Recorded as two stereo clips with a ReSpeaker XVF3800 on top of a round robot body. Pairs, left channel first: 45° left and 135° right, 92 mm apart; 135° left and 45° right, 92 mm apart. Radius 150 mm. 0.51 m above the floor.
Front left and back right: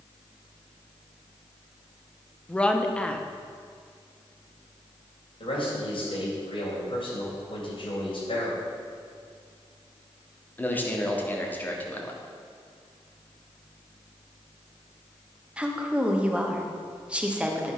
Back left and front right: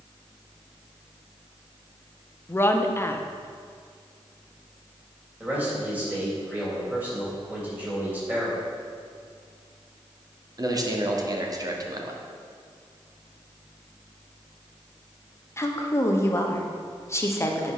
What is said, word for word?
Run at. The rest of these state real or personal pointed joy is bearable. Another standard altogether is direct to my life. How cruel you are, she said with a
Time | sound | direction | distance
2.5 | a woman speaking | 110° left | 1.0 m
5.4 | a man speaking | 30° left | 3.5 m
10.6 | a man speaking | 20° right | 1.7 m
15.6 | a woman speaking | 160° left | 1.4 m